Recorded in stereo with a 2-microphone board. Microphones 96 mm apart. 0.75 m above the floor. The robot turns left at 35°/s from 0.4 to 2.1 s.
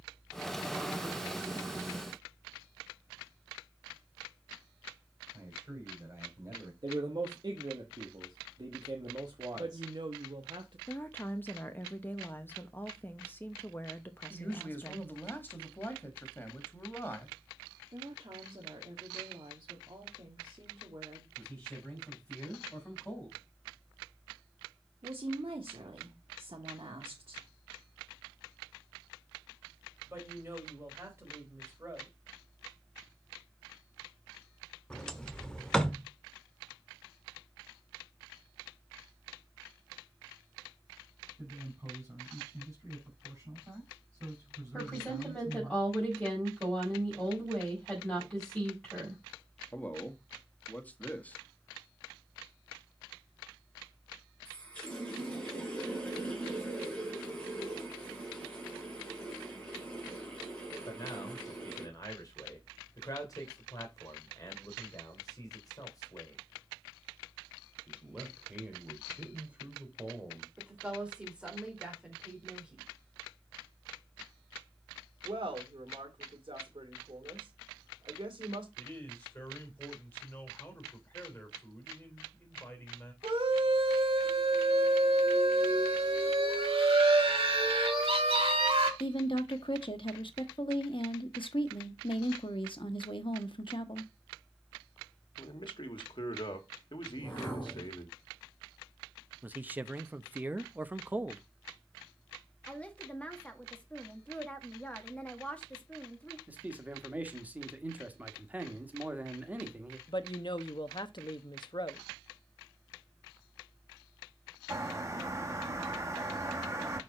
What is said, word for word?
I assure you that I have never... They were the most ignorant of pupils. They became the most wise. But you know you will have to... There are times in our everyday lives when all things seem to wear a depressing aspect. Usually is one of the last of the flycatcher family to arrive. There are times in our everyday lives when all things seem to wear... Was he shivering from fear or from cold? Was he miserly? Someone asked. But you know you will have to leave Miss Road. Did they impose on each industry a proportional tax? So to preserve her presentiment that all would again go on in the old way had not deceived her. Hello, what's this? But now, to speak in an Irish way, the crowd takes the platform and, looking down, sees itself swaying. His left hand was hidden through the palm. But the fellow seemed suddenly deaf and paid no heed. Well, he remarked with exasperating coolness, I guess he must... It is very important to know how to prepare their food in an inviting manner. Even Doctor Critchett had respectfully and discreetly made inquiries on his way home from chapel. When the mystery was cleared up, it was easy to say that... Was he shivering from fear or from cold? I lifted the mouse out with a spoon and threw it out in the yard, and then I washed the spoon and threw... This piece of information seemed to interest my companions more than anything. But you know you will have to leave Miss Road.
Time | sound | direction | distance
5.3 | a man speaking | 25° right (ahead or behind) | 4.5 m
6.8 | a man speaking | 45° right (ahead or behind) | 1.2 m
9.6 | a woman speaking | 55° right (ahead or behind) | 0.9 m
10.9 | a woman speaking | 20° left (ahead or behind) | 0.7 m
14.3 | a man speaking | 20° left (ahead or behind) | 1.6 m
17.9 | a woman speaking | 45° right (ahead or behind) | 1.9 m
21.4 | a man speaking | 15° left (ahead or behind) | 4 m
25.0 | a woman speaking | 65° right (ahead or behind) | 1.4 m
30.1 | a woman speaking | 25° right (ahead or behind) | 3.5 m
34.9 | a sliding door | 10° left (ahead or behind) | 0.9 m
41.4 | a man speaking | 35° right (ahead or behind) | 4 m
44.7 | a woman speaking | 10° left (ahead or behind) | 4 m
49.7 | a man speaking | 15° left (ahead or behind) | 1.1 m
54.5 | a running tap | 10° left (ahead or behind) | 3.5 m
60.9 | a man speaking | 40° left (ahead or behind) | 2 m
67.9 | a man speaking | 15° right (ahead or behind) | 2.5 m
70.6 | a woman speaking | 10° right (ahead or behind) | 2.5 m
75.2 | a woman speaking | 60° right (ahead or behind) | 2.0 m
78.8 | a man speaking | 20° left (ahead or behind) | 3.5 m
83.2 | a scream | 75° right (ahead or behind) | 2.5 m
89.0 | a woman speaking | 60° left (ahead or behind) | 1.1 m
95.4 | a man speaking | 60° left (ahead or behind) | 1.6 m
97.1 | a whoosh | 20° left (ahead or behind) | 3.5 m
99.4 | a man speaking | 20° right (ahead or behind) | 0.6 m
102.7 | a woman speaking | 15° left (ahead or behind) | 1.5 m
106.5 | a man speaking | 15° right (ahead or behind) | 1.2 m
110.1 | a woman speaking | 50° left (ahead or behind) | 0.6 m
114.7 | a bird | 35° right (ahead or behind) | 1.2 m